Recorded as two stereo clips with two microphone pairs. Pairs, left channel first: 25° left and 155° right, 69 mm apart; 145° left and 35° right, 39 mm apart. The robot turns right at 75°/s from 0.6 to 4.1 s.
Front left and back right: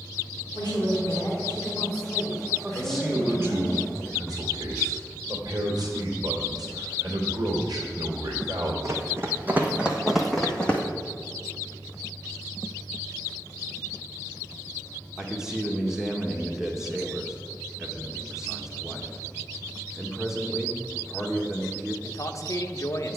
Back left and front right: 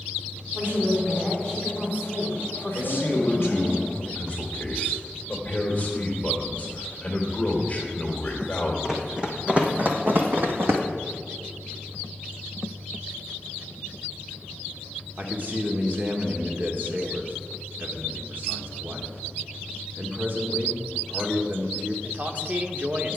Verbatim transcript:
When she was in bed, she could not sleep. I sealed the two pencil case, a pair of sleeve buttons, and a brooch of no great value. I could see them examining the dead sailors, evidently for signs of life. And presently, a party of them appeared. Intoxicating joy and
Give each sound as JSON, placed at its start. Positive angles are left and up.
{"t": 0.5, "sound": "a woman speaking", "azimuth_deg": 10, "distance_m": 4.5}
{"t": 2.8, "sound": "a man speaking", "azimuth_deg": 115, "distance_m": 2.0}
{"t": 8.8, "sound": "running footsteps", "azimuth_deg": -110, "distance_m": 1.9}
{"t": 15.2, "sound": "a man speaking", "azimuth_deg": -70, "distance_m": 1.7}
{"t": 22.0, "sound": "a man speaking", "azimuth_deg": 5, "distance_m": 1.0}